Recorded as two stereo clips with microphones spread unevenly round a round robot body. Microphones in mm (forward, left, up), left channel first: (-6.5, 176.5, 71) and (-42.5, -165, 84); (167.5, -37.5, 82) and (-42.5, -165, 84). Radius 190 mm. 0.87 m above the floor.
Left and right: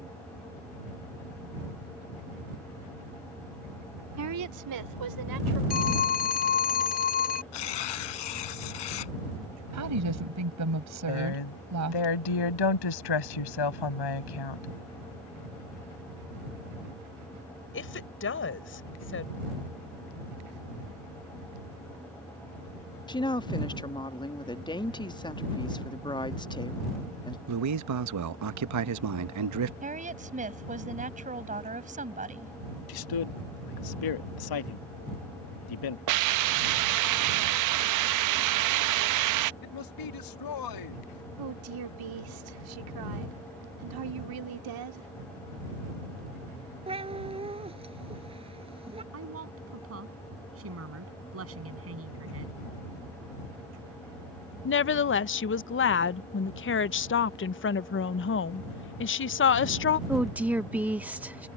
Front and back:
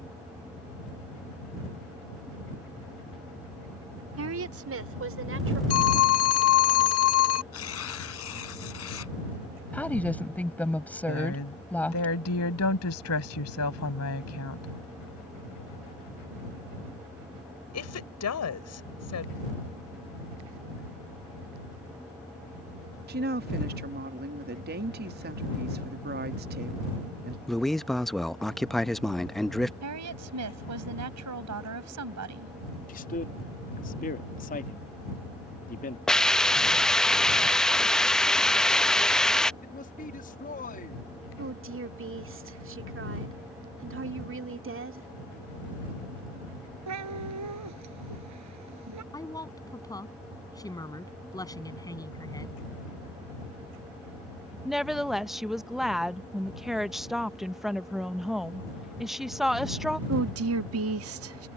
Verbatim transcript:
Harriet Smith was the natural... Patty doesn't think them absurd. There, there, dear, don't distress yourself on my account. If it does, said... She now finished her modeling with a dainty centerpiece for the bride's table. Louise Boswell occupied his mind and drifted. Harriet Smith was the natural daughter of somebody. She stood like a spirit beside him. Deep in. It must be destroyed. Oh, dear beast, she cried. And are you really dead? I won't, Papa, she murmured, blushing and hanging her head. Nevertheless, she was glad when the carriage stopped in front of her own home, and she saw a straw... Oh, dear beast.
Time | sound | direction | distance
4.2 | a woman speaking | 135° right | ?
5.7 | a phone ringing | 20° left | ?
7.5 | tearing paper | 80° left | ?
9.7 | a woman speaking | 55° right | ?
11.1 | a woman speaking | 70° left | ?
17.7 | a woman speaking | 30° left | ?
23.1 | a woman speaking | 160° left | ?
27.5 | a man speaking | 60° right | ?
29.8 | a woman speaking | 165° right | ?
32.9 | a man speaking | 90° left | ?
36.1 | a hiss | 55° right | ?
39.6 | a man speaking | 90° left | ?
41.4 | a woman speaking | 115° right | ?
46.9 | a cat meowing | 170° right | ?
49.1 | a woman speaking | 45° right | ?
54.6 | a woman speaking | 125° left | ?
60.1 | a woman speaking | straight behind | ?